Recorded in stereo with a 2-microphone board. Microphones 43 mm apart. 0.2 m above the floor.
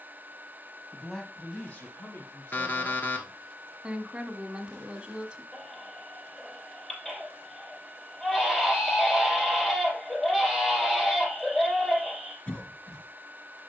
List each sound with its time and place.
0.9 s a man speaking: 5° right (ahead or behind), 1.1 m; by 3.4 s 65° left (ahead or behind), 2.5 m
2.5 s an alarm clock: 45° left (ahead or behind), 1.3 m
3.8 s a woman speaking: 20° right (ahead or behind), 1.7 m
5.5 s a baby crying: 15° left (ahead or behind), 4 m
12.5 s a cough: 35° left (ahead or behind), 1.5 m